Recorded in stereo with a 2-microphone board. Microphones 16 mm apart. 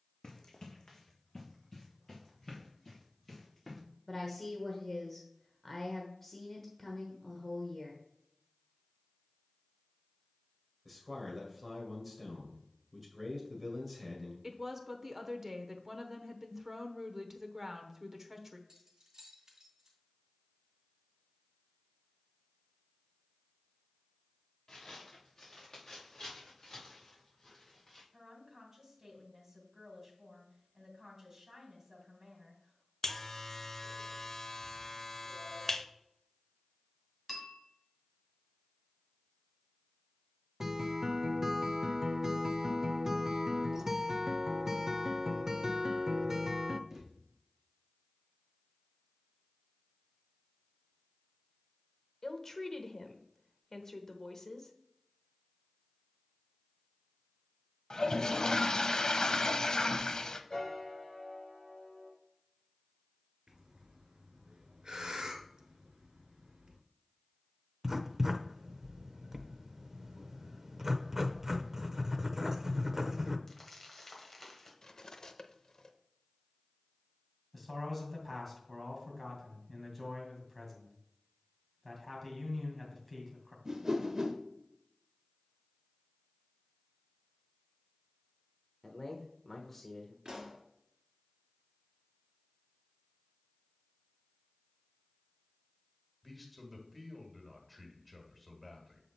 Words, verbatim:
But I see what it is. I have seen it coming a whole year. The squire let fly one stone, which grazed the villain's head, and It was but the other day that one of them had been thrown rudely to the ground through the treachery. Her unconscious stateliness of girlish form and the conscious shyness of her manner ill-treated him, answered the voices. The sorrows of the past were all forgotten in the joy of the present, that happy union at the feet of Christ. At length Michael seated himself. Beasts of the field do not treat each other so badly.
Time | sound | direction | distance
0.2 | running footsteps | 60° left (ahead or behind) | 1.3 m
4.1 | a woman speaking | 20° left (ahead or behind) | 1.2 m
10.8 | a man speaking | centre (ahead or behind) | 2 m
14.4 | a woman speaking | 20° right (ahead or behind) | 0.9 m
18.7 | keys jangling | 50° right (ahead or behind) | 2.5 m
24.7 | footsteps | 50° left (ahead or behind) | 3 m
28.1 | a woman speaking | 30° right (ahead or behind) | 2.5 m
33.0 | a buzzer | 35° left (ahead or behind) | 0.5 m
37.3 | a bell | 5° left (ahead or behind) | 1.7 m
40.6 | a guitar | 30° right (ahead or behind) | 0.5 m
46.9 | a thud | 30° right (ahead or behind) | 2.5 m
52.2 | a woman speaking | 40° left (ahead or behind) | 0.9 m
57.9 | a toilet flushing | 60° left (ahead or behind) | 0.6 m
60.5 | a piano | 60° left (ahead or behind) | 3 m
63.5 | breathing | 80° right | 1.3 m
67.8 | writing | 25° right (ahead or behind) | 0.7 m
73.5 | crumpling | 20° left (ahead or behind) | 1.5 m
74.8 | cutlery clinking | 55° left (ahead or behind) | 0.6 m
77.5 | a man speaking | 5° left (ahead or behind) | 2.5 m
83.7 | a whoosh | 45° right (ahead or behind) | 1.0 m
88.8 | a man speaking | 25° left (ahead or behind) | 0.8 m
90.2 | a pop | 60° right (ahead or behind) | 2.5 m
96.2 | a man speaking | 5° left (ahead or behind) | 1.8 m